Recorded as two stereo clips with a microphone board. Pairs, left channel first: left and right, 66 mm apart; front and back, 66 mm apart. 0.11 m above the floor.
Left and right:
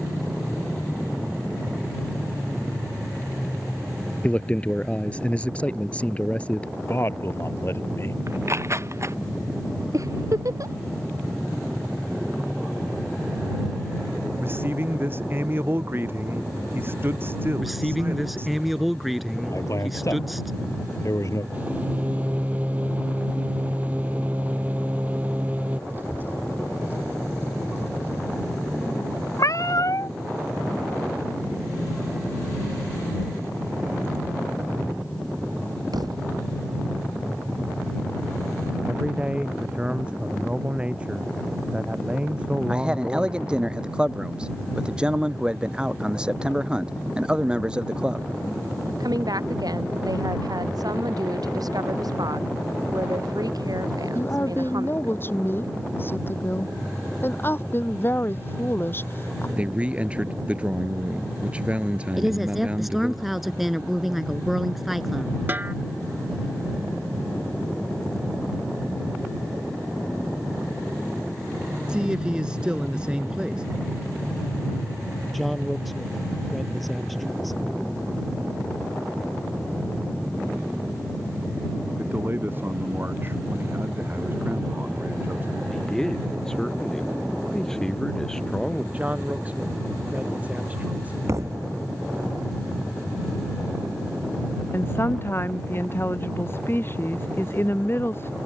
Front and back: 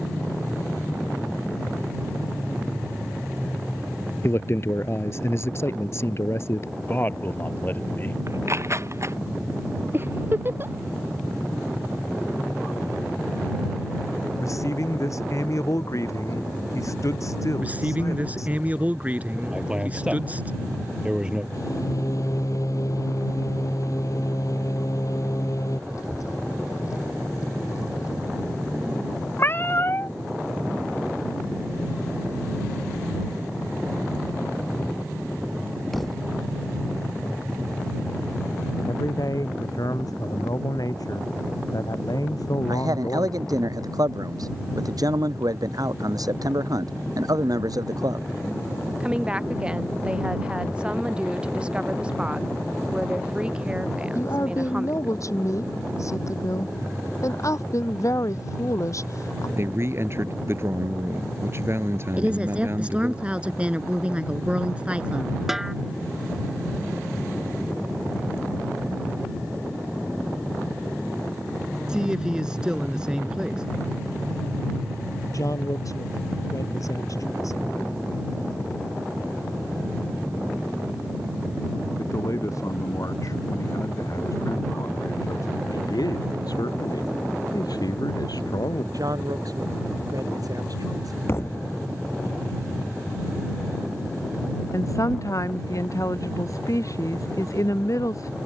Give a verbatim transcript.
He looked into her eyes, and his excitement seemed arrested. God will not let it be. Receiving this amiable greeting, he stood still. Receiving this amiable greeting, I glanced he stood still. There was no... Every day, the germs of a noble nature that had lain so long... I had an elegant dinner at the club rooms with the gentlemen who had been out on the September hunt and other members of the club. Coming back again, they had had some ado to discover the spot where their three caravans made a hummock. You have been noble to me, said the girl, and I've been very foolish. They re-entered the drawing room, which Valentine... It is as if the storm clouds within are moving like a whirling cyclone. See if he is still in the same place. John Rooksworth read his abstracts. It delayed us on the march when he had to have his grandpa readjusted. It did, certainly. His fever is strong. John Rooksworth read his abstracts. And sometimes the intelligible species is in a middle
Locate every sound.
4.2 s a man speaking: 25° left
6.9 s a man speaking: 50° left
8.3 s tearing paper: 135° right
9.9 s a giggle: 125° right
14.4 s a man speaking: 35° right
17.6 s a man speaking: straight behind
19.5 s a man speaking: 105° left
21.5 s a microwave: 25° right
25.9 s a child speaking: 30° right
29.4 s a cat meowing: 55° left
35.9 s a thud: 90° right
38.9 s a man speaking: 20° right
42.7 s a man speaking: 165° right
49.0 s a woman speaking: 105° right
54.1 s a woman speaking: 35° left
59.6 s a man speaking: 155° right
62.2 s a woman speaking: 175° right
65.5 s a snare drum: 100° right
71.9 s a man speaking: 135° right
75.3 s a man speaking: straight ahead
82.0 s a man speaking: 35° right
85.7 s a man speaking: 5° left
88.9 s a man speaking: 160° right
91.3 s a thud: 50° right
94.7 s a woman speaking: 35° left